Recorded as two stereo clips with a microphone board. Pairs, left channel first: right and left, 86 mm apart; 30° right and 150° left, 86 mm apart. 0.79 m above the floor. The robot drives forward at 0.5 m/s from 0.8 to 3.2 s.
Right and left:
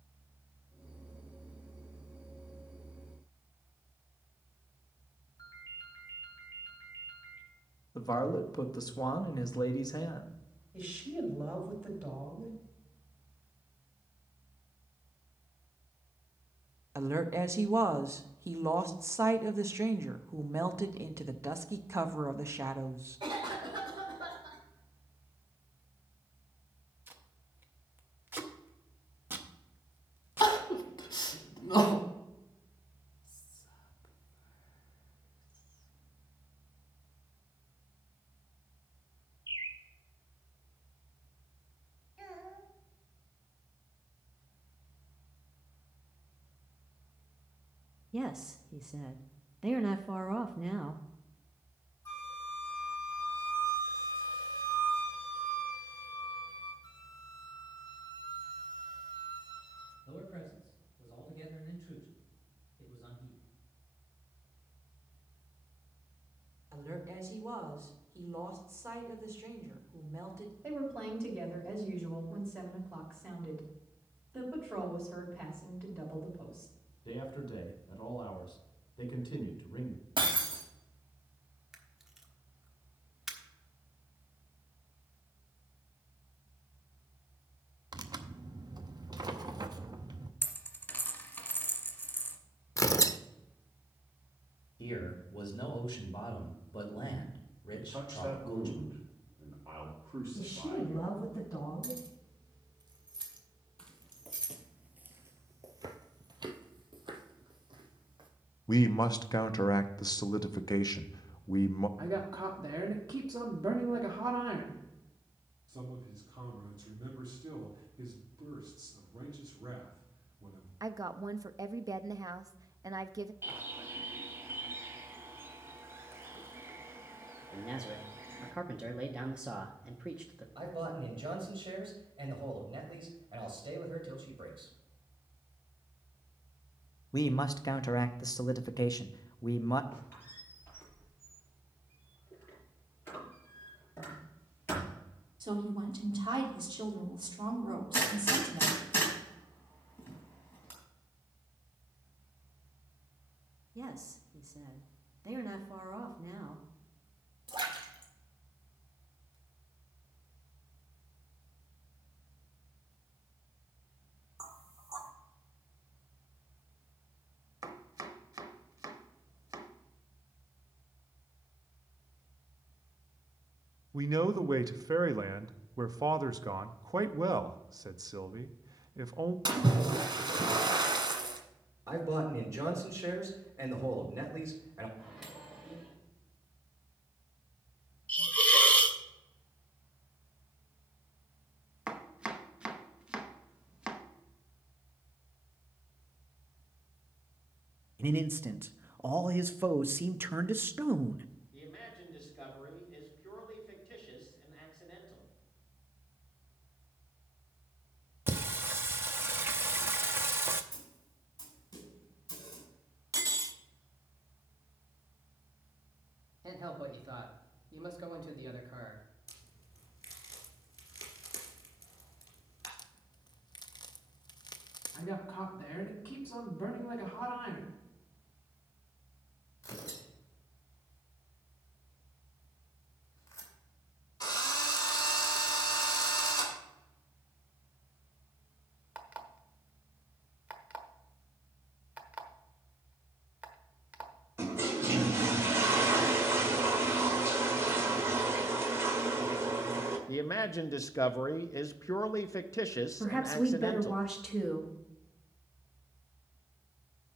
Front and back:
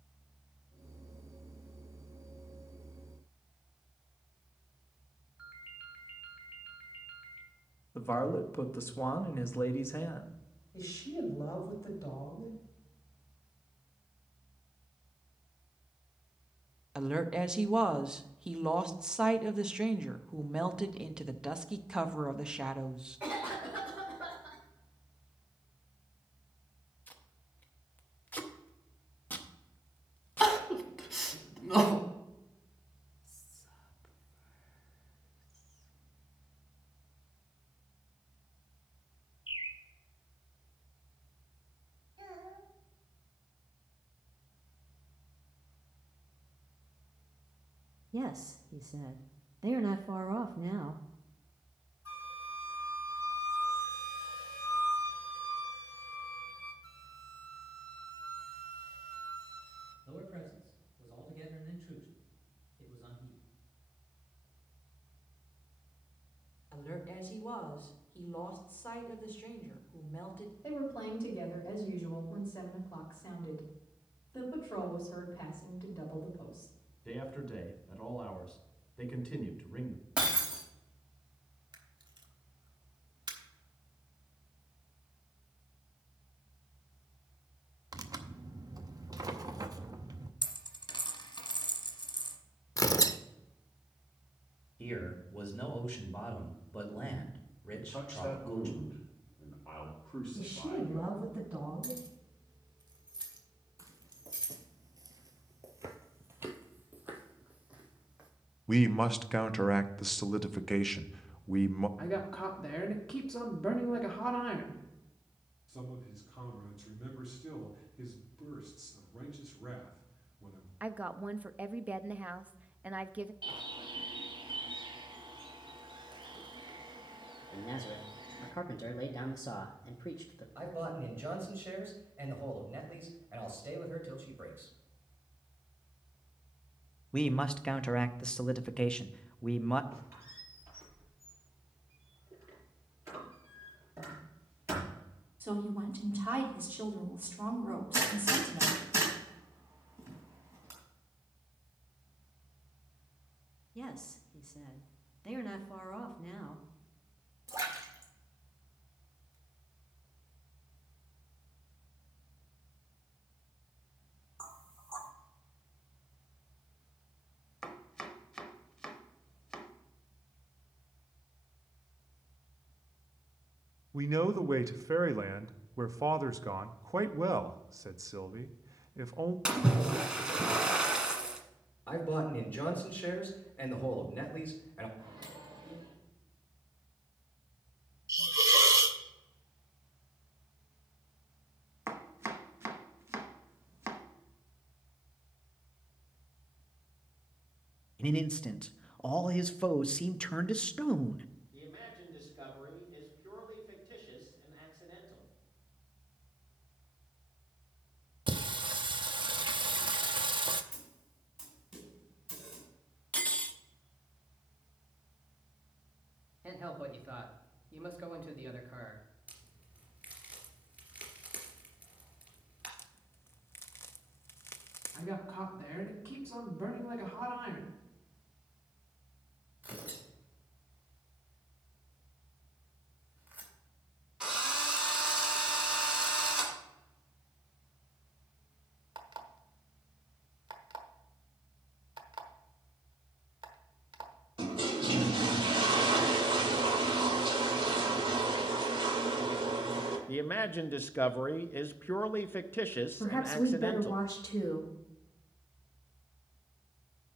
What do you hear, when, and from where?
5.4 s a ringtone: 140° right, 5.5 m
8.0 s a man speaking: 80° right, 0.9 m
10.7 s a woman speaking: 25° left, 4 m
16.9 s a woman speaking: 75° left, 0.7 m
23.2 s a cough: 80° left, 3 m
27.1 s tape being pulled: 30° left, 0.9 m
30.4 s crying: 120° right, 1.5 m
33.2 s whispering: 115° right, 1.8 m
39.5 s a bird: 50° right, 0.7 m
42.2 s a child speaking: 175° left, 3.5 m
48.1 s a woman speaking: 170° left, 0.5 m
52.0 s a flute: 150° right, 4.5 m
56.8 s a flute: 115° right, 2 m
60.0 s a man speaking: 150° right, 4.5 m
66.7 s a woman speaking: 35° left, 2 m
70.6 s a woman speaking: 30° left, 3 m
77.0 s a man speaking: 110° right, 2 m
80.2 s breaking glass: 70° left, 3.5 m
81.7 s a camera shutter: 175° left, 1.3 m
87.9 s tearing paper: 115° left, 0.7 m
90.4 s a dropped coin: 20° right, 1.6 m
92.8 s tearing paper: 60° right, 0.5 m
94.8 s a man speaking: 110° right, 1.8 m
97.7 s a man speaking: 50° left, 1.8 m
100.3 s a woman speaking: 140° right, 5 m
101.8 s keys jangling: 120° left, 1.5 m
103.8 s footsteps: 170° right, 1.4 m; by 108.3 s 70° left, 2.5 m
108.7 s a man speaking: 120° right, 0.6 m
112.0 s a woman speaking: 50° left, 1.2 m
115.7 s a man speaking: 65° left, 2 m
120.8 s a woman speaking: 85° left, 0.5 m
123.4 s a bird: 150° left, 1.7 m
127.5 s a man speaking: 15° left, 0.8 m
130.6 s a man speaking: 85° left, 3 m
137.1 s a man speaking: 105° right, 0.6 m
139.9 s a squeak: 155° right, 4.5 m
145.4 s a woman speaking: 85° left, 2 m
147.9 s a gunshot: 155° right, 3 m
153.8 s a woman speaking: 50° left, 1.2 m
157.5 s a splash: 100° left, 2.5 m
164.4 s knocking: 50° left, 2.5 m
167.6 s chopping: 50° left, 0.9 m
173.9 s a man speaking: 115° left, 0.6 m
179.4 s a splash: 70° left, 1.6 m
181.9 s a man speaking: 40° left, 2.5 m
185.0 s a microwave: 175° left, 3 m
188.1 s a hiss: 160° right, 0.9 m
191.9 s chopping: 155° left, 0.8 m
198.0 s a man speaking: 40° left, 0.5 m
201.5 s a man speaking: 170° right, 6 m
208.3 s singing: 150° left, 0.7 m
210.7 s a snare drum: 135° right, 4 m
213.1 s cutlery clinking: 40° left, 0.7 m
216.4 s a man speaking: 85° left, 1.8 m
219.3 s a crack: 135° right, 2.5 m
222.8 s a crack: 85° right, 0.6 m
224.9 s a woman speaking: 155° right, 5 m
229.6 s tearing paper: 145° right, 2.5 m
234.2 s a drill: 130° right, 2.5 m
238.9 s an alarm clock: 160° left, 1.1 m
244.4 s a toilet flushing: 150° left, 1.5 m
250.1 s a man speaking: 75° right, 0.5 m
253.0 s a woman speaking: 5° left, 1.2 m